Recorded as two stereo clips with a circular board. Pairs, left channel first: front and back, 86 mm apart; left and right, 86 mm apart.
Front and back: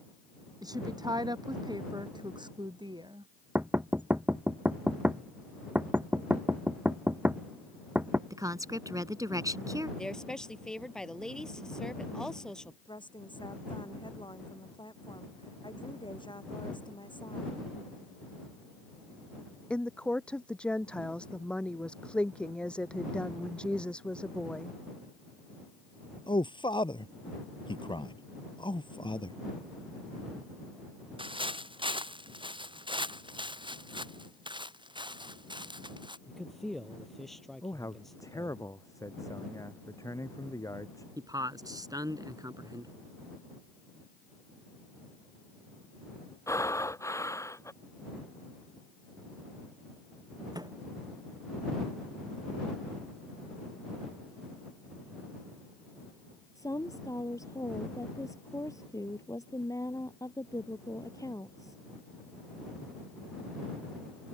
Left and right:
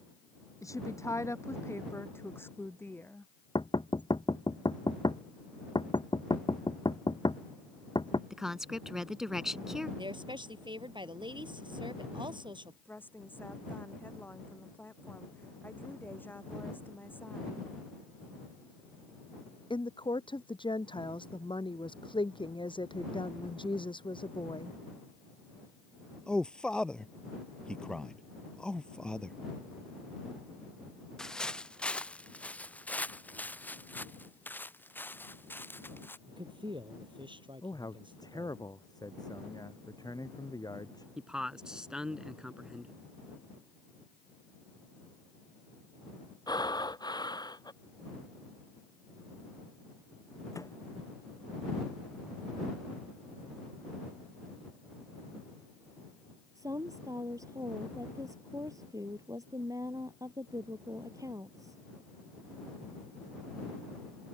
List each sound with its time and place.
0.6 s a woman speaking: 140° left; by 3.3 s 155° left
3.5 s knocking: 110° left
8.3 s a woman speaking: 170° right
10.0 s a woman speaking: 80° right
12.8 s a woman speaking: 25° left
19.7 s a woman speaking: 80° left
26.3 s a man speaking: 10° left
31.2 s footsteps: 175° left; by 36.2 s 155° left
36.3 s a man speaking: 85° right
37.6 s a man speaking: 50° left
41.2 s a man speaking: 170° right
46.5 s breathing: 55° left
50.5 s a microwave: 140° left
56.5 s a woman speaking: 45° right